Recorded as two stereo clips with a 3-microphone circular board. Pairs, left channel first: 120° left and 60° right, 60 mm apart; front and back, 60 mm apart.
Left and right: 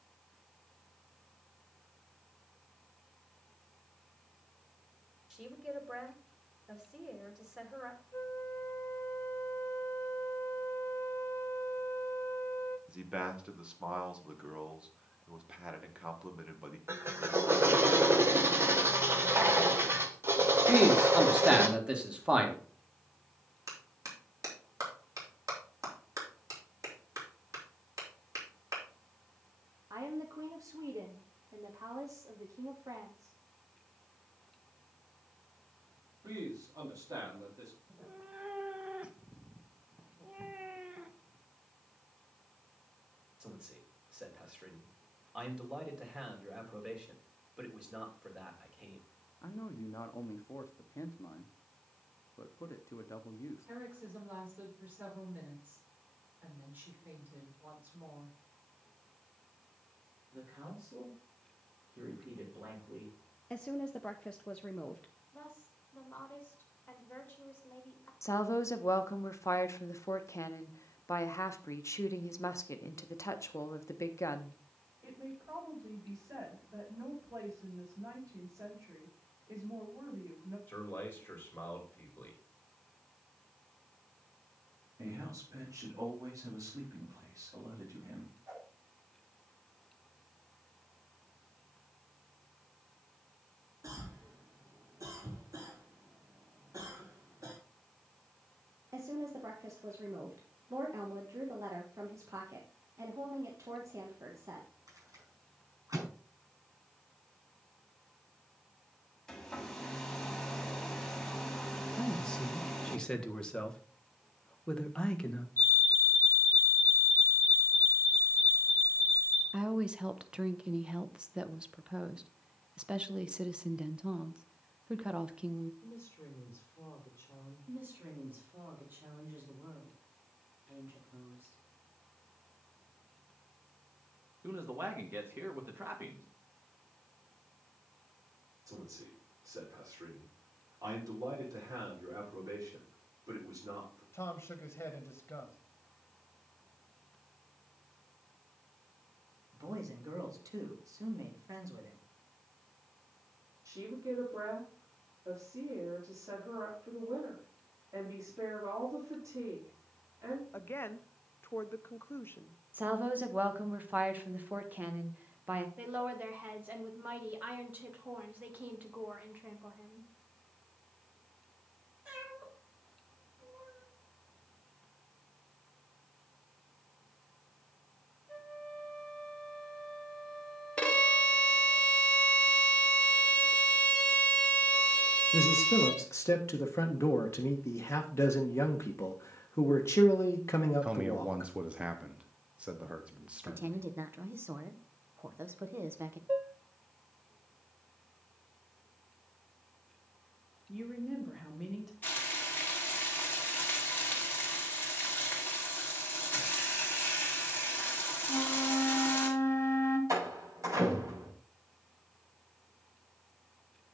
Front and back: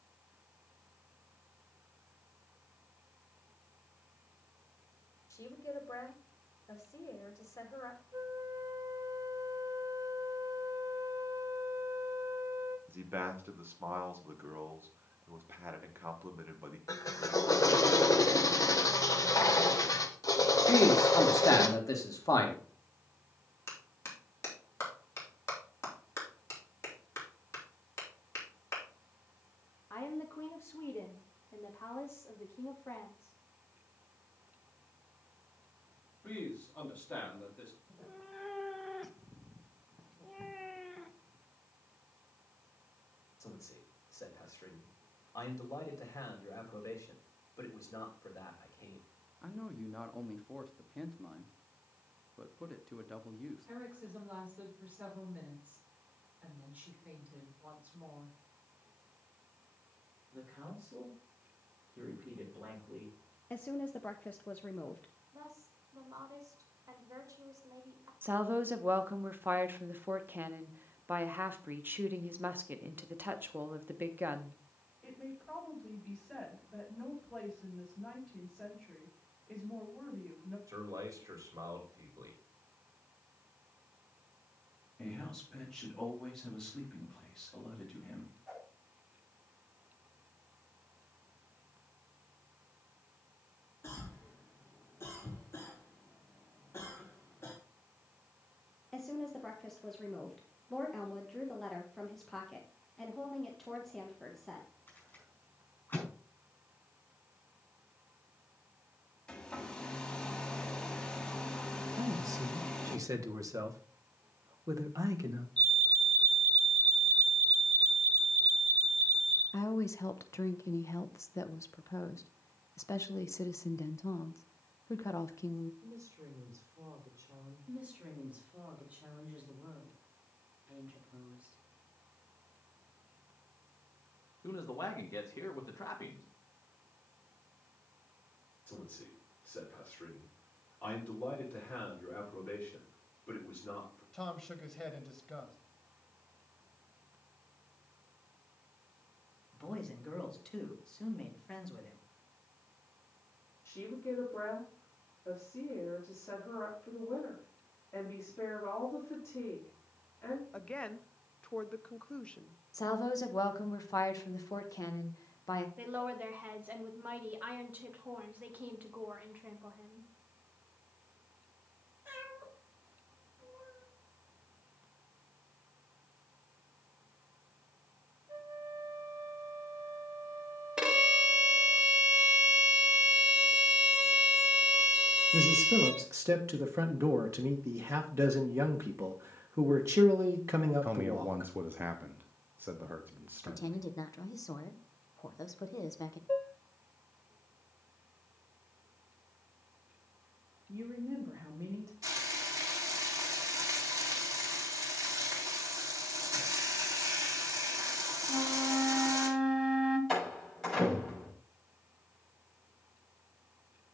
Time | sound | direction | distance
5.3 | a woman speaking | 20° left | 2 m
8.1 | a flute | 160° left | 0.7 m
12.9 | a man speaking | 130° right | 1.5 m
16.9 | a drill | 15° right | 1.1 m
20.7 | a man speaking | 15° left | 1.8 m
23.7 | a clap | 40° right | 3 m
29.9 | a woman speaking | 45° right | 1.1 m
36.2 | a man speaking | 60° right | 4 m
37.8 | a cat meowing | 80° right | 0.8 m
43.4 | a man speaking | 15° left | 2.5 m
49.4 | a man speaking | 90° left | 0.7 m
53.7 | a woman speaking | 115° right | 5 m
60.3 | a man speaking | 110° right | 4 m
63.5 | a woman speaking | 50° left | 0.6 m
65.3 | a woman speaking | straight behind | 2.5 m
68.2 | a woman speaking | 135° left | 0.9 m
75.0 | a woman speaking | 85° right | 6.5 m
80.7 | a man speaking | straight behind | 2.5 m
85.0 | a man speaking | 80° right | 3.5 m
88.5 | a whoosh | 90° right | 5.5 m
93.8 | a cough | 40° right | 3.5 m
98.9 | a woman speaking | 85° right | 1.3 m
104.9 | a rattle | 55° right | 5.5 m
109.3 | a hair dryer | 45° left | 1.5 m
112.0 | a man speaking | 165° right | 1.3 m
115.6 | a fire alarm | 65° right | 2.5 m
119.5 | a woman speaking | 10° left | 0.8 m
125.8 | a woman speaking | 175° left | 2.5 m
127.7 | a woman speaking | 115° right | 3.5 m
134.4 | a man speaking | 15° right | 1.9 m
138.7 | a man speaking | 65° right | 5.5 m
144.1 | a man speaking | 75° left | 1.2 m
149.5 | a man speaking | 75° right | 2.5 m
153.7 | a woman speaking | 50° right | 4 m
160.5 | a woman speaking | 70° left | 0.7 m
162.7 | a woman speaking | straight ahead | 1.2 m
165.8 | a woman speaking | 120° right | 1.9 m
172.1 | a cat meowing | 125° right | 3.5 m
178.3 | a flute | 160° right | 1.1 m
180.8 | a violin | 130° left | 1.3 m
185.3 | a man speaking | 155° left | 1.0 m
190.8 | a man speaking | 125° right | 0.7 m
193.4 | a woman speaking | 10° right | 1.0 m
196.3 | dishes clattering | 25° right | 0.7 m
200.7 | a woman speaking | 150° right | 1.9 m
202.0 | frying | 175° left | 2.5 m
208.3 | a flute | 110° left | 1.5 m
210.1 | a door slam | 80° right | 6 m